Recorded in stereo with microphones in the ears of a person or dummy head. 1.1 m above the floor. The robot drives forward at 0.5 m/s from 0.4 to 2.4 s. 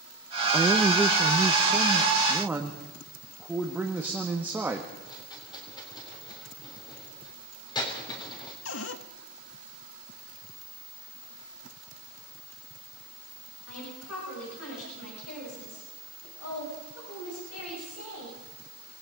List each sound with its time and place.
0.5 s a man speaking: 15° right (ahead or behind), 0.7 m; by 5.0 s 10° right (ahead or behind), 1.6 m
5.1 s a rattle: 25° left (ahead or behind), 3 m
8.7 s a cupboard door: 70° left (ahead or behind), 1.3 m
13.7 s a woman speaking: 85° left, 7.5 m